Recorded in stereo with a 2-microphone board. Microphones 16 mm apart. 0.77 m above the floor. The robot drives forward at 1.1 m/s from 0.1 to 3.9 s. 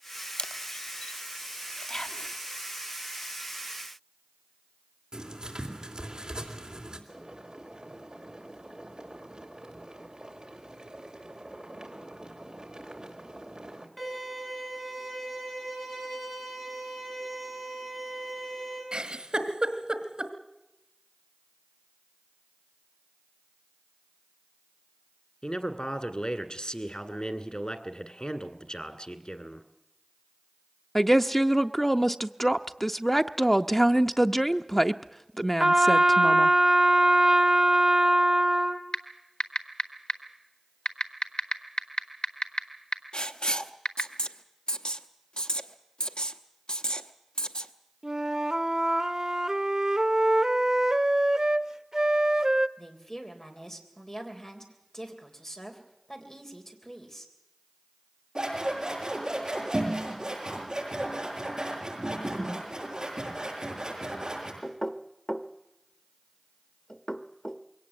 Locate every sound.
0.4 s a camera shutter: 70° left (ahead or behind), 0.8 m; by 2.1 s 25° left (ahead or behind), 1.8 m
1.9 s whispering: 55° left (ahead or behind), 1.3 m; by 2.4 s 40° left (ahead or behind), 1.6 m
5.1 s writing: 50° right (ahead or behind), 3 m
7.1 s boiling: 45° right (ahead or behind), 2.5 m
14.0 s a violin: 10° left (ahead or behind), 8.5 m
18.9 s a giggle: 70° right (ahead or behind), 1.6 m
25.4 s a man speaking: 60° left (ahead or behind), 2.0 m
30.9 s a woman speaking: 15° left (ahead or behind), 0.6 m
35.6 s a trumpet: 35° right (ahead or behind), 2 m
38.9 s typing on a keyboard: 65° left (ahead or behind), 1.3 m
43.1 s writing: 75° left (ahead or behind), 0.9 m
48.0 s a flute: 40° right (ahead or behind), 0.5 m
52.8 s a woman speaking: 35° left (ahead or behind), 3.5 m
58.4 s scissors: 40° right (ahead or behind), 7.5 m
64.6 s knocking: 40° left (ahead or behind), 0.7 m